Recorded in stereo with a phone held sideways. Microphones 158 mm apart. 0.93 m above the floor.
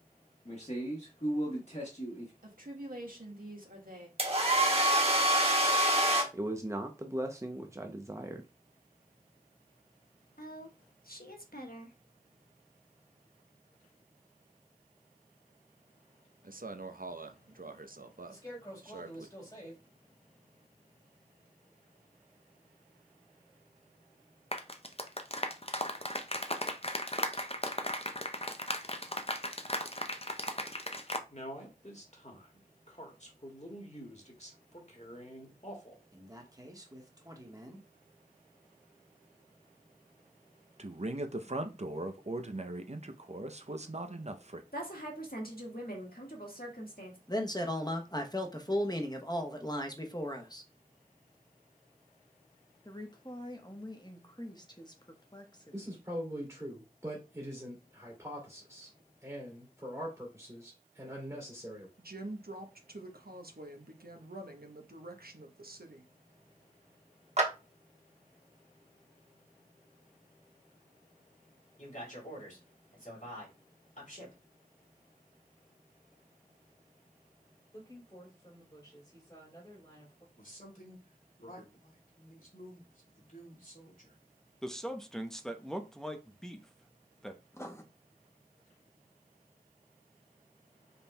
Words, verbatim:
Mercedes, who will detest you if... Of tribulation these are they. It was not the blessing which I desired. Oh, she is better. I saw Norhala draw herself up. The Scarecrow's clothing was still safe. Now at this time, carts were little used except for carrying offal. In that case, with twenty men. To ring at the front door of ordinary intercourse was not enough for... Thus a high percentage of women in comfortable circumstance. Then, said Alma, I felt the full meaning of all that lies before us. The reply only increased his perplexity. This is probably true, but it is an hypothesis, and, for our purposes, an unnecessary. Jim dropped to the causeway and began running in the direction of the city. You've got your orders, and so have I. Up ship. Looking forth from the bushes, he saw another line of... With something rock-like in these movements of the doomed soldier. The substance that looked like beef, that...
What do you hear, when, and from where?
0.5 s a man speaking: 45° left (ahead or behind), 1.1 m
2.4 s a woman speaking: 65° right (ahead or behind), 1.5 m
4.2 s a hair dryer: 40° right (ahead or behind), 1.0 m
6.3 s a man speaking: 20° right (ahead or behind), 0.5 m
10.4 s a woman speaking: 70° left (ahead or behind), 1.0 m
16.4 s a man speaking: 65° right (ahead or behind), 0.6 m
18.3 s a man speaking: 25° left (ahead or behind), 4 m
24.5 s a clap: 40° left (ahead or behind), 0.5 m
31.3 s a man speaking: 45° left (ahead or behind), 1.4 m
36.1 s a man speaking: 20° right (ahead or behind), 1.1 m
40.8 s a man speaking: 45° right (ahead or behind), 0.5 m
44.7 s a woman speaking: 70° left (ahead or behind), 1.5 m
47.3 s a man speaking: 25° left (ahead or behind), 0.8 m
52.9 s a woman speaking: 25° left (ahead or behind), 1.0 m
55.7 s a man speaking: 15° right (ahead or behind), 2.5 m
62.0 s a woman speaking: 75° right (ahead or behind), 0.9 m
67.4 s a clap: 45° right (ahead or behind), 1.2 m
71.8 s a man speaking: 50° left (ahead or behind), 3 m
77.7 s a woman speaking: 25° left (ahead or behind), 3.5 m
80.3 s a man speaking: 60° left (ahead or behind), 2.5 m
84.6 s a man speaking: 5° left (ahead or behind), 0.6 m
87.5 s writing: 15° left (ahead or behind), 0.7 m